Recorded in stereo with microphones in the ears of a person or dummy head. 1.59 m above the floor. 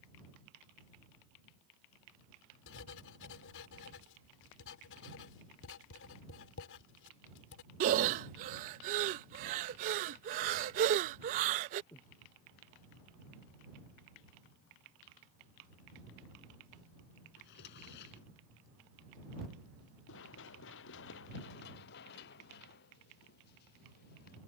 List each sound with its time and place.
2.7 s writing: 70° left (ahead or behind)
7.8 s breathing: 45° right (ahead or behind)
11.9 s breathing: 15° left (ahead or behind)
17.4 s a drawer: 65° left (ahead or behind)
20.1 s running footsteps: 70° left (ahead or behind); by 24.4 s 55° left (ahead or behind)